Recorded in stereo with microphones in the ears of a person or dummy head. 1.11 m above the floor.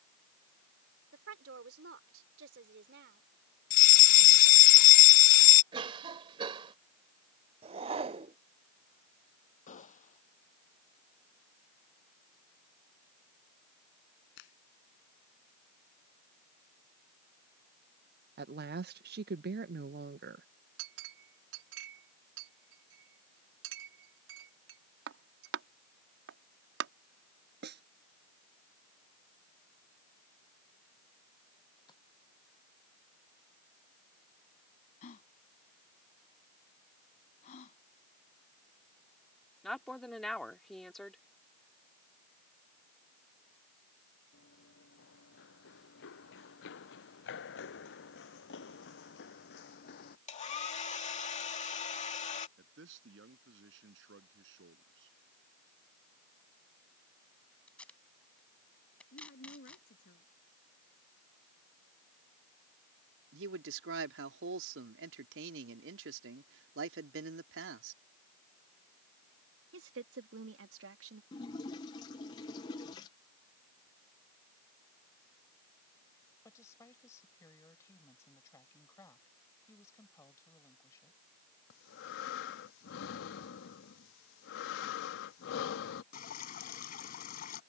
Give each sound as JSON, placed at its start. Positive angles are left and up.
{"t": 1.1, "sound": "a woman speaking", "side_deg": -75}
{"t": 3.7, "sound": "a fire alarm", "side_deg": 40}
{"t": 5.7, "sound": "a cough", "side_deg": -35}
{"t": 7.6, "sound": "a whoosh", "side_deg": -35}
{"t": 9.7, "sound": "a gunshot", "side_deg": 45}
{"t": 14.4, "sound": "a finger snap", "side_deg": 70}
{"t": 18.4, "sound": "a woman speaking", "side_deg": -55}
{"t": 20.8, "sound": "a clink", "side_deg": -75}
{"t": 27.6, "sound": "a snare drum", "side_deg": -60}
{"t": 31.9, "sound": "tapping", "side_deg": 25}
{"t": 35.0, "sound": "a gasp", "side_deg": 50}
{"t": 39.6, "sound": "a woman speaking", "side_deg": 0}
{"t": 44.3, "sound": "running footsteps", "side_deg": 75}
{"t": 50.3, "sound": "a hair dryer", "side_deg": 40}
{"t": 52.6, "sound": "a man speaking", "side_deg": -80}
{"t": 57.7, "sound": "tape being pulled", "side_deg": 5}
{"t": 59.1, "sound": "a woman speaking", "side_deg": 60}
{"t": 63.3, "sound": "a man speaking", "side_deg": -80}
{"t": 69.7, "sound": "a woman speaking", "side_deg": -80}
{"t": 71.3, "sound": "a splash", "side_deg": 20}
{"t": 76.5, "sound": "a woman speaking", "side_deg": 15}
{"t": 81.7, "sound": "breathing", "side_deg": 75}
{"t": 86.1, "sound": "dripping", "side_deg": 50}